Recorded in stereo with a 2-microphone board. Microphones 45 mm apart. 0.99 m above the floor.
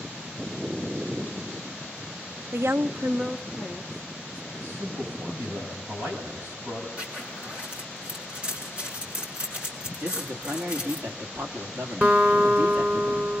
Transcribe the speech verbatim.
The young primrose plants. Simple formula of politeness, brother. This is the primary defect of popular government, a defect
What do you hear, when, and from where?
2.5 s a woman speaking: 50° right (ahead or behind), 0.5 m; by 4.4 s 20° right (ahead or behind), 2.5 m
4.5 s a man speaking: 60° right (ahead or behind), 7.5 m
7.0 s a zipper: 25° right (ahead or behind), 4 m
10.0 s a man speaking: 70° right (ahead or behind), 2 m
12.0 s a guitar: 30° right (ahead or behind), 1.7 m